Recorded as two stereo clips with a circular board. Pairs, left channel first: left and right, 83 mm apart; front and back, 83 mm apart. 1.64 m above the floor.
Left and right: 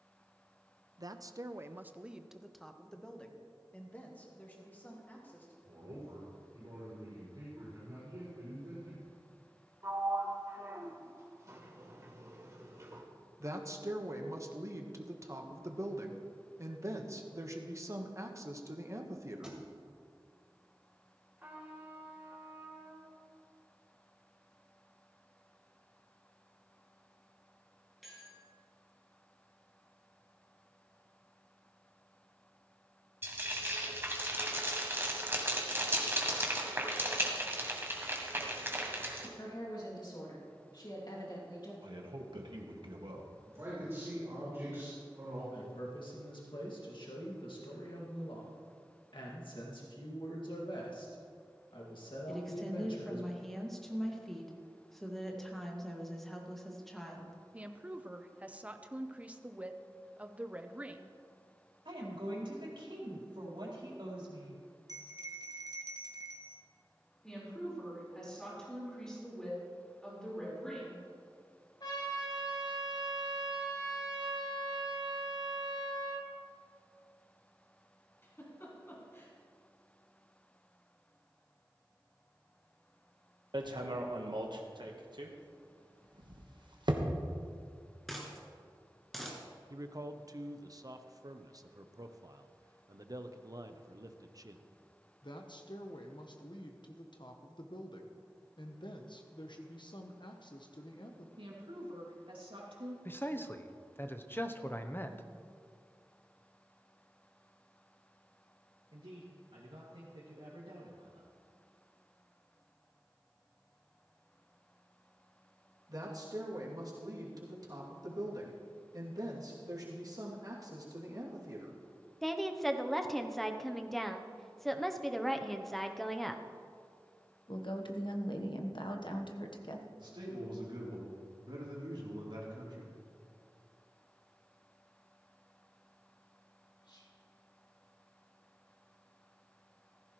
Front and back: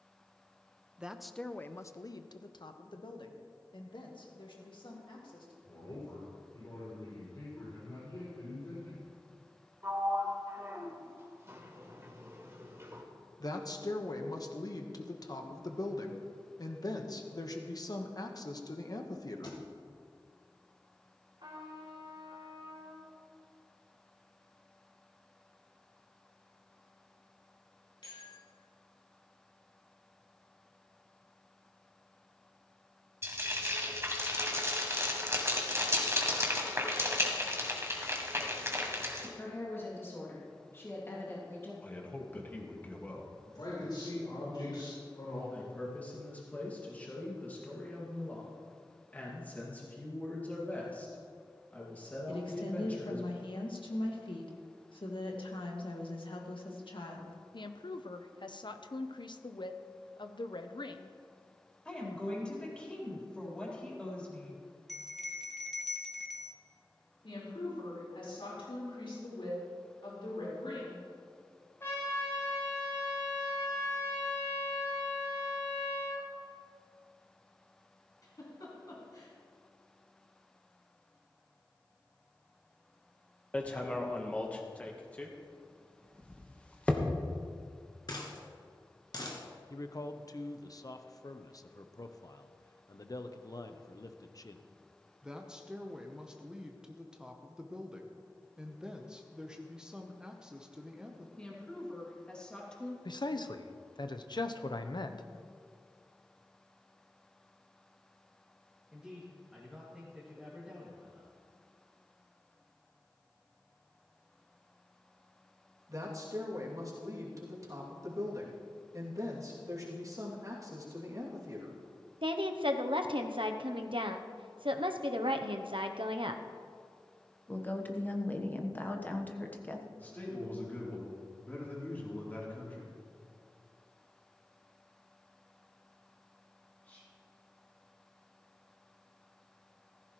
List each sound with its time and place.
1.0 s a woman speaking: 110° right, 0.7 m; by 5.5 s 20° left, 2.5 m
5.6 s a man speaking: 50° right, 6 m
9.8 s a sliding door: 135° right, 1.9 m
13.4 s a woman speaking: 40° right, 1.3 m
19.4 s a thud: 10° right, 2 m
21.4 s a trumpet: 160° right, 4 m
28.0 s a bell: straight ahead, 5.5 m
33.2 s frying: 140° right, 1.9 m
39.4 s a woman speaking: 60° left, 3 m
41.8 s a man speaking: 70° right, 2.0 m
43.5 s a man speaking: 30° right, 4.5 m
45.5 s a man speaking: 70° left, 2 m
52.3 s a woman speaking: straight ahead, 2 m
57.5 s a woman speaking: 20° right, 0.8 m
61.9 s a woman speaking: 80° right, 4.5 m
64.9 s a bell: 90° right, 1.0 m
67.2 s a woman speaking: 5° left, 4.5 m
71.8 s a trumpet: 60° left, 4.5 m
78.2 s a giggle: 35° left, 3 m
83.5 s hammering: 75° right, 1.2 m
88.1 s a dropped coin: straight ahead, 2.5 m
89.7 s a man speaking: 45° right, 0.8 m
95.2 s a woman speaking: 100° left, 0.9 m
101.4 s a woman speaking: 80° right, 2.5 m
103.0 s a man speaking: 25° left, 0.8 m
108.9 s a man speaking: 95° right, 2.5 m
115.9 s a woman speaking: 135° right, 3 m
122.2 s a woman speaking: 175° left, 0.8 m
127.5 s a woman speaking: 70° left, 1.2 m
130.0 s a man speaking: 70° right, 3.5 m
136.8 s whispering: 70° left, 5.5 m